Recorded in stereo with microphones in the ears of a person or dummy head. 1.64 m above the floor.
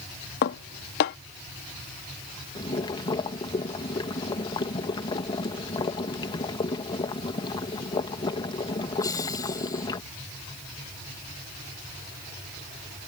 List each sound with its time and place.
0.4 s dishes clattering: 55° left (ahead or behind)
2.5 s boiling: 25° left (ahead or behind)
9.0 s laughter: 20° left (ahead or behind)